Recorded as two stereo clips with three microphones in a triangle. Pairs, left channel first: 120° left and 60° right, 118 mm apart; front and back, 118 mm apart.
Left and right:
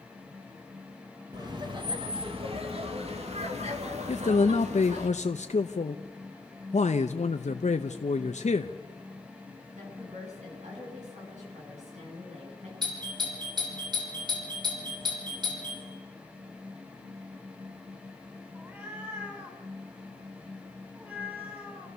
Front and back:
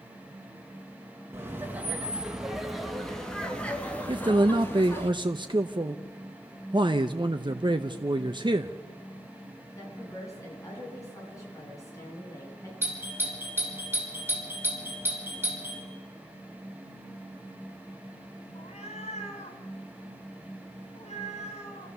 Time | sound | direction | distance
1.3 | laughter | 110° right | 1.9 m
4.1 | a man speaking | 130° left | 0.8 m
9.7 | a woman speaking | 60° right | 9.5 m
12.8 | a doorbell | 110° right | 6 m
18.6 | a cat meowing | 15° left | 3.5 m